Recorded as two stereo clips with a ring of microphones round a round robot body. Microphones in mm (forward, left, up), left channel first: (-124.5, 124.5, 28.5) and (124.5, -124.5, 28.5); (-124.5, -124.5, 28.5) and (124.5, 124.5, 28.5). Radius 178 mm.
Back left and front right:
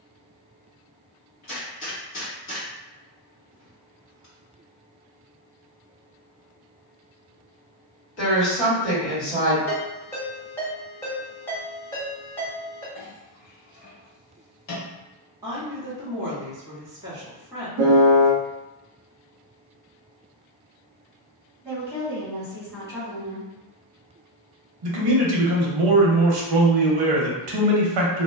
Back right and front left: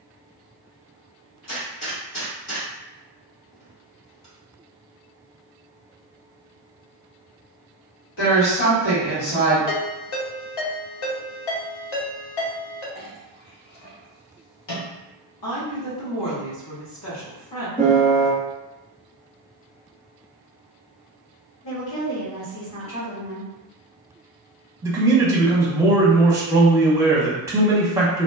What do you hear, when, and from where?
1.4 s a gunshot: 175° right, 1.4 m
8.2 s a woman speaking: 175° right, 1.8 m
9.7 s a ringtone: 140° right, 0.8 m
12.9 s a clink: straight behind, 1.1 m
15.4 s a woman speaking: 120° right, 1.1 m
17.8 s a piano: 60° right, 1.2 m
21.6 s a woman speaking: 130° right, 1.9 m
24.8 s a man speaking: 35° right, 0.8 m